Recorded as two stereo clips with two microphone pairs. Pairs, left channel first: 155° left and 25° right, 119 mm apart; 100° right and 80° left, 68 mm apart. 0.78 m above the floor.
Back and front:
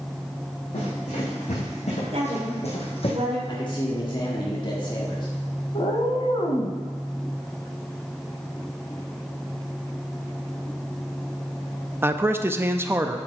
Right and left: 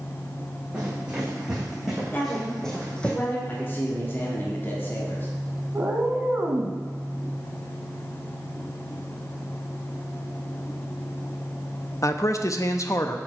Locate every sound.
0.7 s running footsteps: 150° left, 3.5 m; by 3.1 s 175° right, 2.0 m
2.1 s a woman speaking: 40° right, 2 m
3.5 s a man speaking: 160° right, 1.4 m
5.7 s a cat meowing: 130° left, 1.2 m
12.0 s a man speaking: 90° right, 0.6 m